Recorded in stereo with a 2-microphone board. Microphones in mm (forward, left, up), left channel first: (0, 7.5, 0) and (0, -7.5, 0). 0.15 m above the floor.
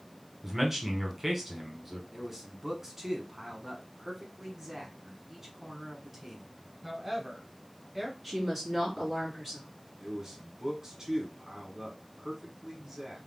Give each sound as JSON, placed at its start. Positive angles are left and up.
{"t": 0.4, "sound": "a man speaking", "side_deg": -20, "distance_m": 1.1}
{"t": 2.1, "sound": "a man speaking", "side_deg": -20, "distance_m": 1.1}
{"t": 6.8, "sound": "a woman speaking", "side_deg": -10, "distance_m": 1.1}
{"t": 8.2, "sound": "a woman speaking", "side_deg": -10, "distance_m": 1.5}
{"t": 10.0, "sound": "a man speaking", "side_deg": -25, "distance_m": 1.1}